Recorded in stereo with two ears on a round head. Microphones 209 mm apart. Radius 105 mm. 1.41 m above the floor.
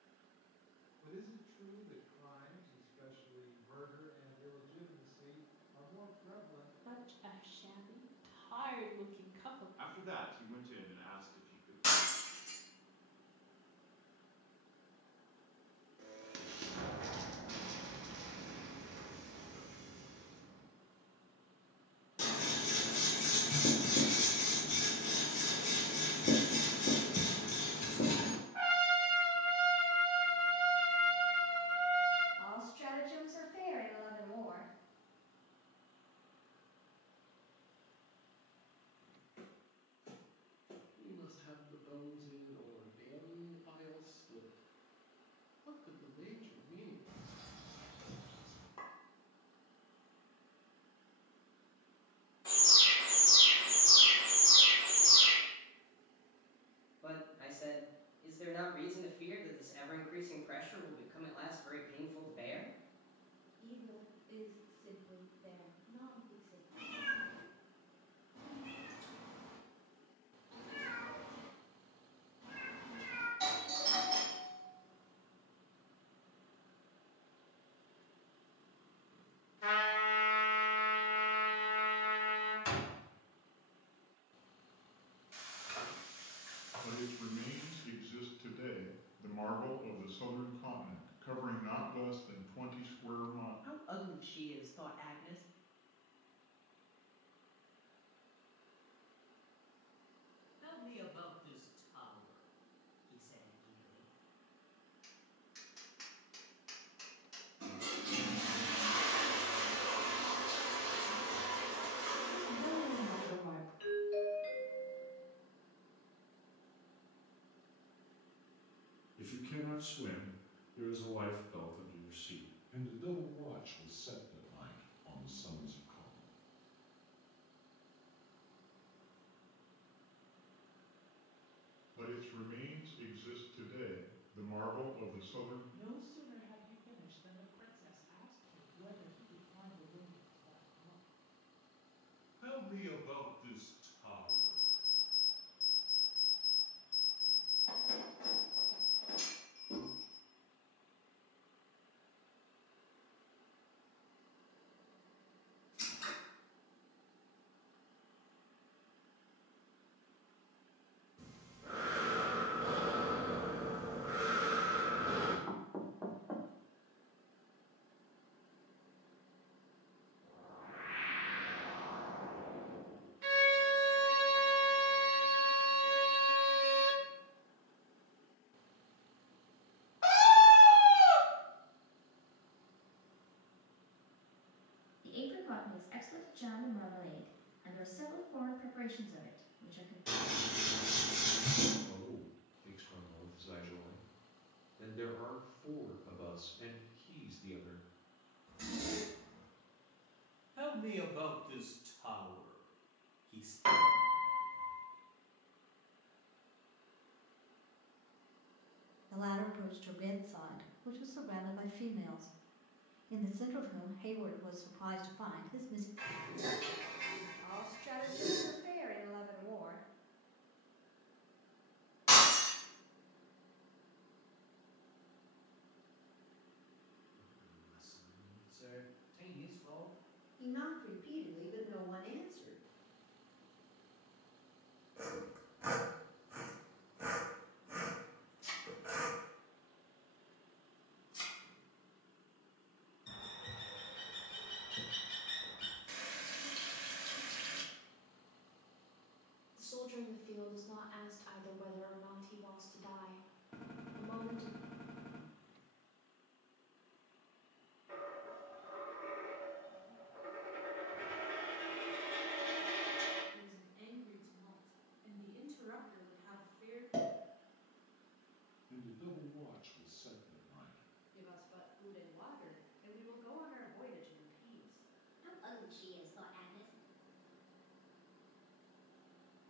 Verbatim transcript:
But is it true that crimes, especially murder and illegitimacy, are more prevalent? Such a shabby, tired looking couple. After that, he went in and asked if he could leave. All stratagems are fair in a love and war. We must have the bones in or werden I'll split. What could the wager mean? But, I said, is there not reason to fear that this ever-increasing pressure will become at last very painful to bear? Evil is simply their non-existence. But its remains exist today, the marble of the southern continent, covering not less than twenty square miles. How ugly she is, thought Agnes. Tell me about this tower, he said eagerly. No, my lord. If you cannot swim, there is a lifebelt under your seat. And a double watch was set that night on the Sons of Kharn. But its remains exist today, the marble of the southern... No sooner had he finished than the princess asked him whether he could find a way back up. Tell me about this tower. The apricot makes excellent jam and marmalade, and there are several foreign preparations of it, which are con- Oh, exclaimed Zyjoi. Then there are four of us, and he's the other. Tell me about this tower, he said. The latter approached her bedside, which was surrounded by females, in the center of whom Hayward was surprised to find his missing... All stratagems are fair in love and war. Must be Sir Tany's fault. He knocked repeatedly, but no one answered. The soldier in the field is not asked either whether or not he wants to die. The moment of... There was an angry tumult, and the interrupter would have feared... And a double watch was set that night. Give us but food and water, and we will go on our voyage in peace. How ugly she is, thought Agnes.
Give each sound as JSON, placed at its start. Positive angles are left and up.
{"t": 1.0, "sound": "a man speaking", "side_deg": -30, "distance_m": 1.4}
{"t": 6.8, "sound": "a woman speaking", "side_deg": -30, "distance_m": 0.5}
{"t": 9.8, "sound": "a man speaking", "side_deg": -50, "distance_m": 1.1}
{"t": 11.8, "sound": "breaking glass", "side_deg": 30, "distance_m": 1.1}
{"t": 16.0, "sound": "an explosion", "side_deg": -50, "distance_m": 0.5}
{"t": 22.2, "sound": "scissors", "side_deg": 35, "distance_m": 0.6}
{"t": 28.5, "sound": "a trumpet", "side_deg": -30, "distance_m": 1.1}
{"t": 32.4, "sound": "a woman speaking", "side_deg": 35, "distance_m": 1.4}
{"t": 39.4, "sound": "footsteps", "side_deg": 45, "distance_m": 1.9}
{"t": 41.0, "sound": "a woman speaking", "side_deg": 25, "distance_m": 0.9}
{"t": 47.0, "sound": "a bird", "side_deg": -25, "distance_m": 1.0}
{"t": 48.8, "sound": "a clink", "side_deg": 25, "distance_m": 0.7}
{"t": 52.5, "sound": "an alarm", "side_deg": 15, "distance_m": 0.9}
{"t": 57.0, "sound": "a man speaking", "side_deg": 10, "distance_m": 1.6}
{"t": 63.6, "sound": "a woman speaking", "side_deg": -15, "distance_m": 1.1}
{"t": 66.7, "sound": "a cat meowing", "side_deg": -15, "distance_m": 1.5}
{"t": 73.4, "sound": "a doorbell", "side_deg": -45, "distance_m": 1.1}
{"t": 79.6, "sound": "a trumpet", "side_deg": 35, "distance_m": 1.8}
{"t": 82.7, "sound": "a door slam", "side_deg": 70, "distance_m": 0.7}
{"t": 85.3, "sound": "frying", "side_deg": -10, "distance_m": 0.7}
{"t": 86.8, "sound": "a man speaking", "side_deg": 45, "distance_m": 0.8}
{"t": 93.6, "sound": "a woman speaking", "side_deg": 15, "distance_m": 0.7}
{"t": 100.6, "sound": "a man speaking", "side_deg": 70, "distance_m": 1.1}
{"t": 105.0, "sound": "tapping", "side_deg": 0, "distance_m": 1.2}
{"t": 107.6, "sound": "a toilet flushing", "side_deg": -55, "distance_m": 1.1}
{"t": 112.3, "sound": "a woman speaking", "side_deg": 70, "distance_m": 0.9}
{"t": 113.8, "sound": "a doorbell", "side_deg": 30, "distance_m": 1.1}
{"t": 119.2, "sound": "a man speaking", "side_deg": 65, "distance_m": 1.5}
{"t": 122.7, "sound": "a man speaking", "side_deg": 10, "distance_m": 1.4}
{"t": 131.9, "sound": "a man speaking", "side_deg": -75, "distance_m": 1.3}
{"t": 135.7, "sound": "a woman speaking", "side_deg": -20, "distance_m": 0.7}
{"t": 142.4, "sound": "a man speaking", "side_deg": 75, "distance_m": 1.5}
{"t": 144.3, "sound": "an alarm clock", "side_deg": 40, "distance_m": 1.0}
{"t": 149.2, "sound": "a clunk", "side_deg": -40, "distance_m": 1.6}
{"t": 155.8, "sound": "scissors", "side_deg": 65, "distance_m": 1.6}
{"t": 161.2, "sound": "breathing", "side_deg": -15, "distance_m": 0.5}
{"t": 165.5, "sound": "knocking", "side_deg": -5, "distance_m": 0.6}
{"t": 170.2, "sound": "a whoosh", "side_deg": 65, "distance_m": 1.4}
{"t": 173.2, "sound": "a violin", "side_deg": -50, "distance_m": 0.7}
{"t": 180.0, "sound": "a scream", "side_deg": 55, "distance_m": 0.5}
{"t": 185.0, "sound": "a woman speaking", "side_deg": 75, "distance_m": 1.6}
{"t": 190.1, "sound": "scissors", "side_deg": 5, "distance_m": 1.5}
{"t": 191.8, "sound": "a man speaking", "side_deg": 20, "distance_m": 1.4}
{"t": 198.5, "sound": "a zipper", "side_deg": -65, "distance_m": 1.3}
{"t": 200.6, "sound": "a man speaking", "side_deg": -25, "distance_m": 0.9}
{"t": 203.7, "sound": "a piano", "side_deg": -35, "distance_m": 0.8}
{"t": 209.1, "sound": "a woman speaking", "side_deg": -90, "distance_m": 0.6}
{"t": 216.0, "sound": "dishes clattering", "side_deg": -35, "distance_m": 1.5}
{"t": 217.4, "sound": "a woman speaking", "side_deg": -40, "distance_m": 0.6}
{"t": 222.1, "sound": "breaking glass", "side_deg": 15, "distance_m": 1.4}
{"t": 227.2, "sound": "a man speaking", "side_deg": 35, "distance_m": 1.9}
{"t": 230.4, "sound": "a woman speaking", "side_deg": 35, "distance_m": 2.0}
{"t": 235.0, "sound": "sawing", "side_deg": -10, "distance_m": 0.6}
{"t": 238.4, "sound": "a thud", "side_deg": 30, "distance_m": 1.0}
{"t": 241.1, "sound": "a thud", "side_deg": 20, "distance_m": 0.9}
{"t": 243.1, "sound": "a bird", "side_deg": 55, "distance_m": 1.3}
{"t": 245.9, "sound": "a running tap", "side_deg": -45, "distance_m": 0.5}
{"t": 249.6, "sound": "a woman speaking", "side_deg": 30, "distance_m": 1.7}
{"t": 253.5, "sound": "a gunshot", "side_deg": 0, "distance_m": 0.6}
{"t": 257.9, "sound": "a dropped coin", "side_deg": -15, "distance_m": 1.2}
{"t": 263.3, "sound": "a woman speaking", "side_deg": -55, "distance_m": 1.7}
{"t": 266.9, "sound": "a pop", "side_deg": -5, "distance_m": 1.4}
{"t": 268.7, "sound": "a man speaking", "side_deg": 25, "distance_m": 1.1}
{"t": 271.1, "sound": "a woman speaking", "side_deg": 75, "distance_m": 1.0}
{"t": 275.2, "sound": "a woman speaking", "side_deg": 20, "distance_m": 1.3}